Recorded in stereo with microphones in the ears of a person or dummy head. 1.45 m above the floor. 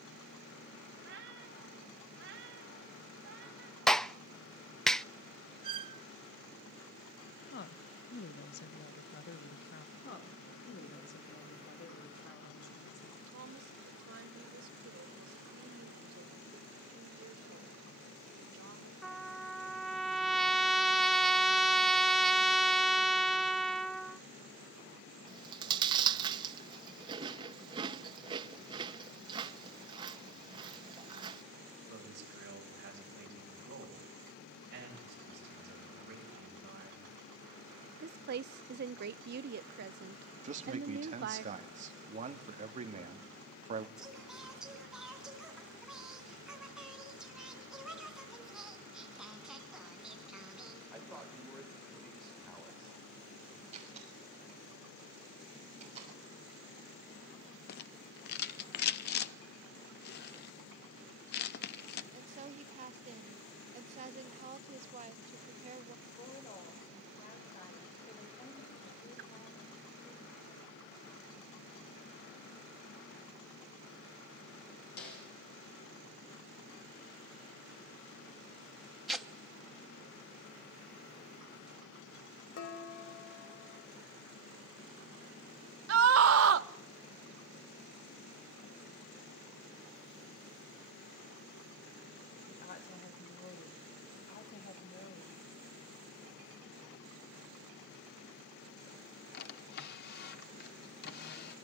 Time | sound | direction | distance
1.0 | a cat meowing | 70° right (ahead or behind) | 4.5 m
3.9 | a clap | 5° left (ahead or behind) | 0.5 m
5.6 | a squeak | 30° right (ahead or behind) | 0.9 m
7.4 | a woman speaking | 60° left (ahead or behind) | 1.1 m
9.9 | a woman speaking | 55° left (ahead or behind) | 4.5 m
13.3 | a woman speaking | 85° right | 3 m
19.0 | a trumpet | centre (ahead or behind) | 0.9 m
25.3 | chewing | 25° right (ahead or behind) | 1.2 m
31.9 | a man speaking | 55° right (ahead or behind) | 8.5 m
38.0 | a woman speaking | 55° right (ahead or behind) | 0.6 m
40.4 | a man speaking | 40° right (ahead or behind) | 2 m
44.0 | singing | 5° right (ahead or behind) | 3 m
50.9 | a man speaking | centre (ahead or behind) | 7 m
53.7 | a door slam | 35° right (ahead or behind) | 6 m
57.7 | a rattle | 50° left (ahead or behind) | 0.7 m
62.1 | a woman speaking | 40° right (ahead or behind) | 0.8 m
66.0 | a woman speaking | 30° left (ahead or behind) | 5 m
69.2 | a whoosh | 55° right (ahead or behind) | 0.8 m
75.0 | a snare drum | 55° left (ahead or behind) | 7.5 m
79.1 | tearing paper | centre (ahead or behind) | 1.4 m
82.6 | dishes clattering | 55° left (ahead or behind) | 1.7 m
85.9 | a scream | 80° right | 1.4 m
92.5 | a woman speaking | 40° left (ahead or behind) | 3.5 m
99.3 | a drawer | 65° left (ahead or behind) | 2 m